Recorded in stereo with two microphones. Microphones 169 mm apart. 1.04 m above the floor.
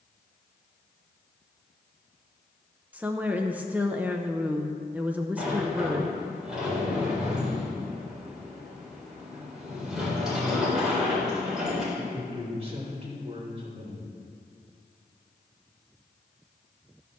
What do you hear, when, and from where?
2.9 s a woman speaking: 10° right (ahead or behind), 0.6 m
5.4 s a sliding door: 5° right (ahead or behind), 4 m
11.9 s a man speaking: 35° right (ahead or behind), 3 m